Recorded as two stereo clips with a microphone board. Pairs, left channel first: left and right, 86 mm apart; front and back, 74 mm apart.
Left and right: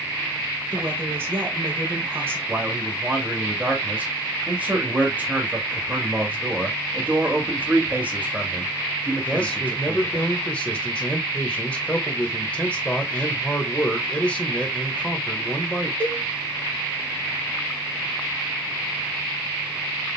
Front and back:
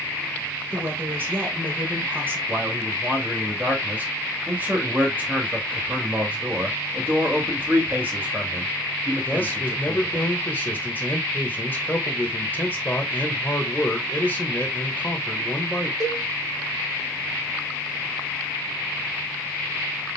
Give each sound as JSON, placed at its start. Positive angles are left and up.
{"t": 0.7, "sound": "a woman speaking", "azimuth_deg": -135, "distance_m": 1.1}
{"t": 2.5, "sound": "a man speaking", "azimuth_deg": -140, "distance_m": 1.6}
{"t": 9.3, "sound": "a man speaking", "azimuth_deg": 25, "distance_m": 1.1}
{"t": 16.0, "sound": "a cowbell", "azimuth_deg": 160, "distance_m": 2.5}